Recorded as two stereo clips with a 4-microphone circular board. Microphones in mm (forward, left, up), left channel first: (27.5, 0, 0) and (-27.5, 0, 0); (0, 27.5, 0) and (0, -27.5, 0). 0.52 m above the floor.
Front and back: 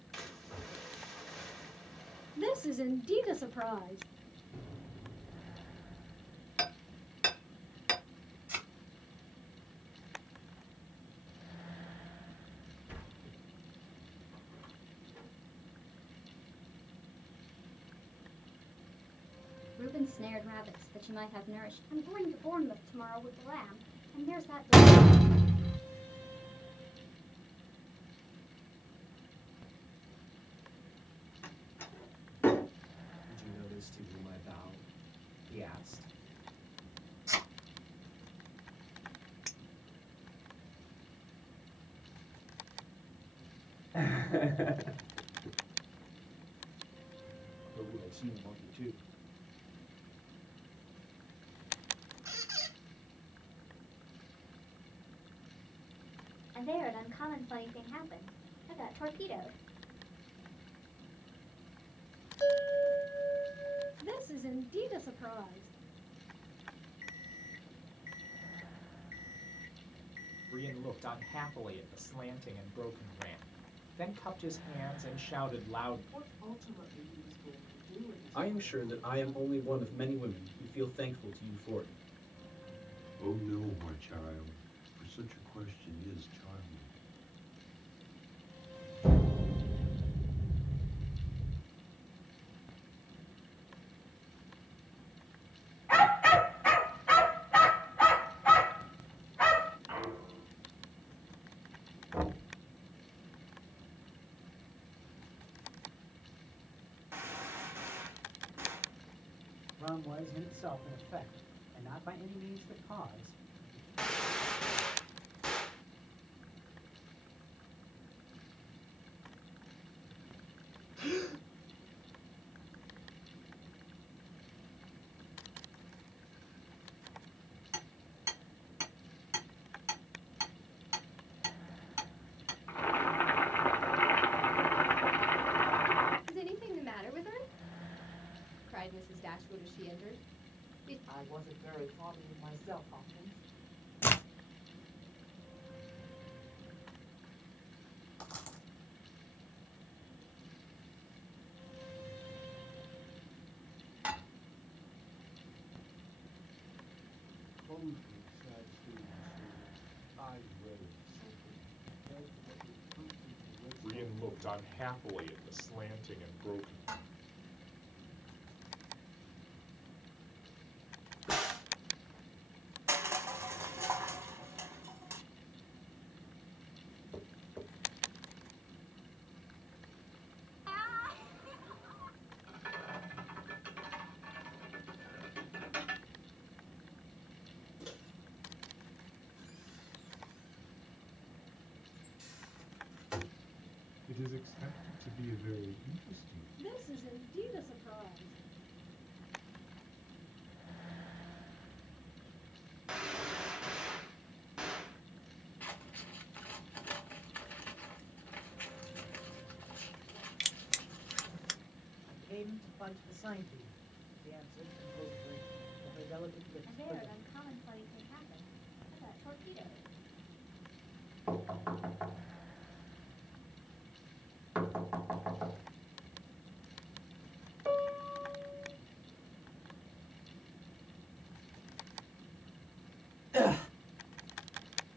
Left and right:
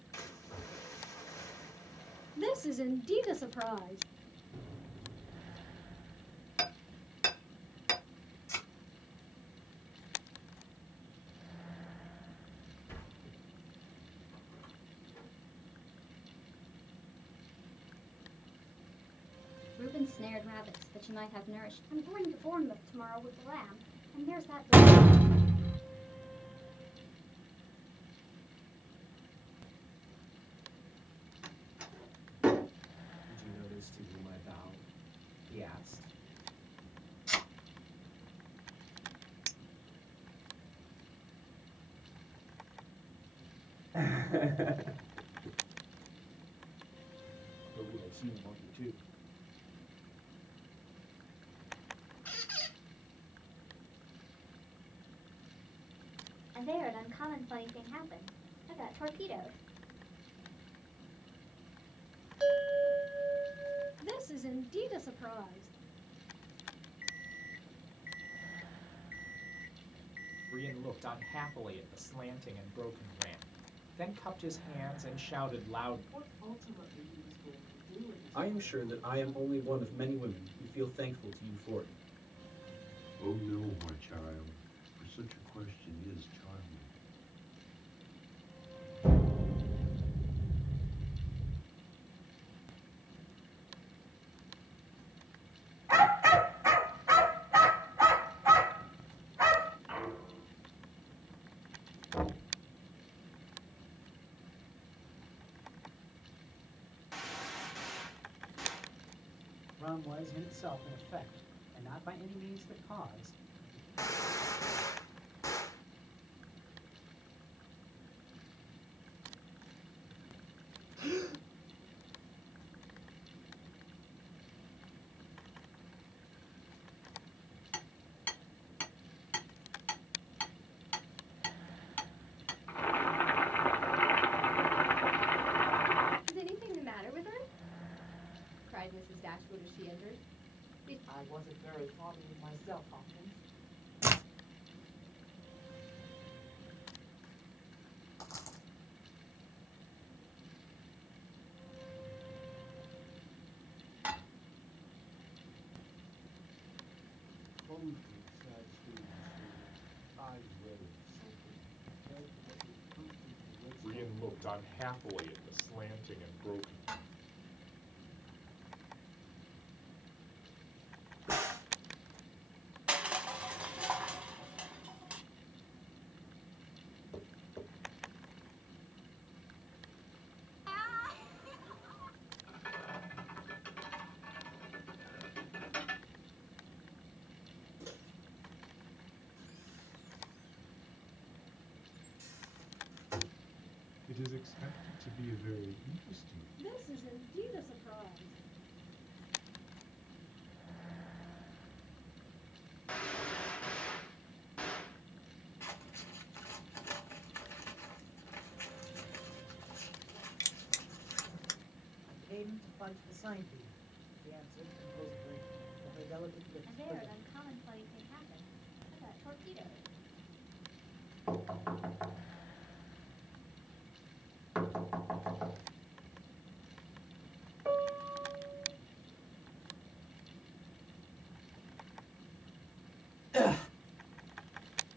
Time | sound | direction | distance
0.1 | a splash | 85° left | 1.2 m
2.4 | a woman speaking | 160° right | 0.7 m
4.5 | an explosion | 105° right | 2 m
6.6 | hammering | 60° left | 1.0 m
8.5 | a thud | 120° left | 1.4 m
12.9 | a sliding door | 125° left | 1.8 m
19.8 | a woman speaking | 145° left | 1.2 m
21.9 | a woman speaking | 70° right | 1.0 m
24.7 | a door slam | 105° right | 0.6 m
31.4 | a door slam | 30° right | 1.1 m
33.3 | a man speaking | 110° right | 1.6 m
37.3 | a thud | 165° left | 1.3 m
39.5 | a clink | 95° right | 1.6 m
43.9 | laughter | 55° right | 1.9 m
47.6 | a man speaking | 115° left | 1.4 m
52.2 | a squeak | 150° left | 0.7 m
56.5 | a woman speaking | 45° right | 1.5 m
62.4 | a bell | 20° right | 0.6 m
64.0 | a woman speaking | 160° right | 0.7 m
67.0 | an alarm clock | 150° right | 0.7 m
70.5 | a man speaking | 25° right | 0.8 m
76.1 | a woman speaking | 100° right | 2 m
78.3 | a man speaking | 65° right | 1.7 m
83.2 | a man speaking | 85° left | 1.4 m
89.0 | an explosion | 95° right | 1.3 m
95.9 | a dog barking | 70° right | 1.4 m
99.9 | a clunk | 150° right | 1.0 m
102.1 | knocking | 155° left | 0.9 m
107.1 | a gunshot | straight behind | 0.9 m
109.8 | a man speaking | 170° left | 1.0 m
114.0 | a gunshot | 75° left | 0.5 m
121.0 | a gasp | 85° right | 1.6 m
127.7 | hammering | 150° left | 1.6 m
132.7 | boiling | 40° left | 0.7 m
136.3 | a woman speaking | 80° right | 1.1 m
141.1 | a woman speaking | 155° left | 1.6 m
144.0 | a crack | 50° right | 0.6 m
148.2 | a dropped coin | 65° left | 1.6 m
154.0 | dishes clattering | 135° right | 0.7 m
157.4 | a man speaking | 115° right | 1.7 m
163.8 | a man speaking | 70° left | 0.8 m
166.9 | dishes clattering | 165° right | 1.1 m
171.3 | a crack | 105° right | 1.5 m
172.9 | crushing | 155° right | 0.6 m
177.1 | tapping | 120° left | 1.1 m
180.7 | laughter | 170° right | 0.7 m
182.5 | a rattle | 140° left | 0.7 m
187.8 | a microwave | 105° right | 1.8 m
194.1 | a man speaking | 160° right | 1.7 m
196.6 | a woman speaking | 60° left | 1.0 m
202.9 | a gunshot | 125° left | 0.6 m
205.6 | scissors | 55° left | 0.7 m
210.4 | crushing | 85° left | 0.5 m
212.1 | a man speaking | 100° right | 1.8 m
216.7 | a woman speaking | 20° right | 1.5 m
221.3 | knocking | 145° right | 0.9 m
227.7 | a piano | 120° right | 0.7 m
233.3 | a gasp | 155° left | 1.9 m